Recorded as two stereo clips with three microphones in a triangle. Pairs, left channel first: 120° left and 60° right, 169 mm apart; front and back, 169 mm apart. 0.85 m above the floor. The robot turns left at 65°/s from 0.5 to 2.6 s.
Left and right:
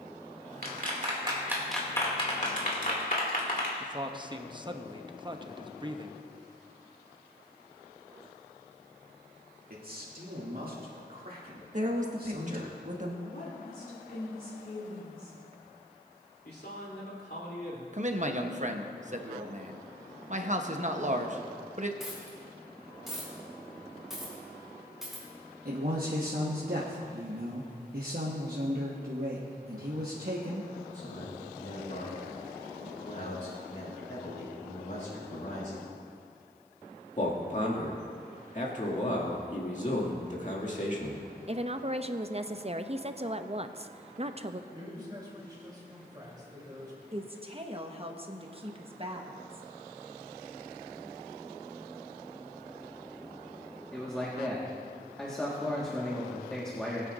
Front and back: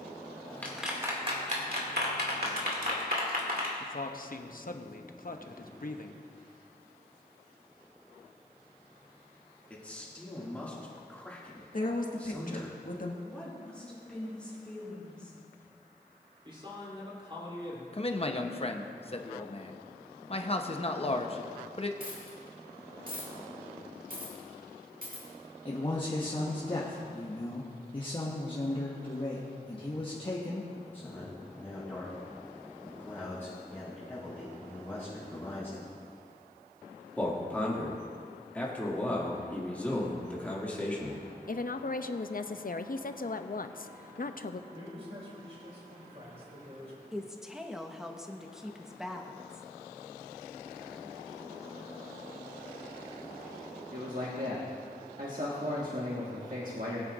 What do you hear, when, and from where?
0.6 s a clap: 80° right, 2.5 m; by 3.7 s 150° left, 2.5 m
3.8 s a man speaking: straight ahead, 0.8 m
9.7 s a man speaking: 80° right, 2 m
11.7 s a woman speaking: 25° right, 1.6 m
13.2 s a woman speaking: 85° left, 3.5 m
16.4 s a man speaking: 125° left, 3 m
17.9 s a man speaking: 40° right, 0.8 m
22.0 s a dropped coin: 150° right, 4 m
25.6 s a man speaking: 55° right, 1.1 m
30.9 s a man speaking: 80° left, 4 m
37.2 s a man speaking: 80° left, 2 m
41.5 s a woman speaking: 15° right, 0.5 m
44.7 s a man speaking: 125° right, 3.5 m
47.1 s a woman speaking: 95° right, 1.0 m
53.9 s a man speaking: 155° right, 1.4 m